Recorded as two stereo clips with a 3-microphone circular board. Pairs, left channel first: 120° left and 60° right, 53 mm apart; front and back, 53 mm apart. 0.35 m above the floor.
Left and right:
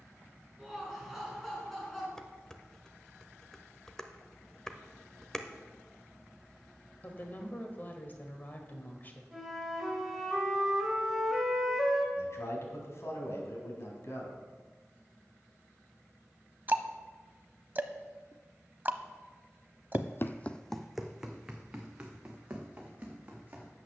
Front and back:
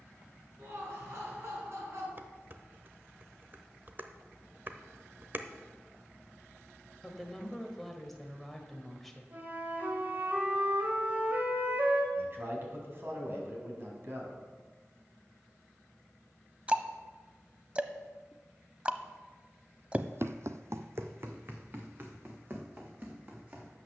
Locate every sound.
0.6 s laughter: 145° right, 4.5 m; by 2.1 s 155° right, 4.5 m
2.2 s dishes clattering: 170° right, 0.7 m
7.0 s a woman speaking: 85° left, 1.4 m
9.3 s a flute: 145° right, 1.9 m
12.2 s a man speaking: 140° left, 3 m
16.7 s ticking: 115° right, 0.6 m
19.9 s running footsteps: 125° left, 0.7 m; by 23.6 s 125° right, 4 m